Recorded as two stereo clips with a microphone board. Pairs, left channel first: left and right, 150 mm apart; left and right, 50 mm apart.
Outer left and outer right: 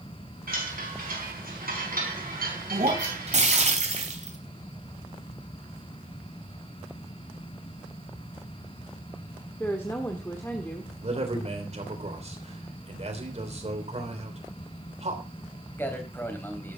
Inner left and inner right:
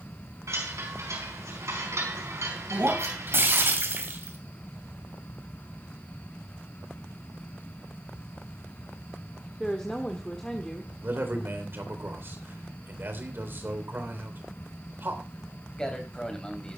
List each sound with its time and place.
0.5 s a chime: 80° right, 4.5 m
2.7 s breaking glass: 50° right (ahead or behind), 2.5 m
9.6 s a woman speaking: 15° left (ahead or behind), 1.3 m
11.0 s a man speaking: 45° right (ahead or behind), 3 m
15.8 s a man speaking: 15° left (ahead or behind), 3.5 m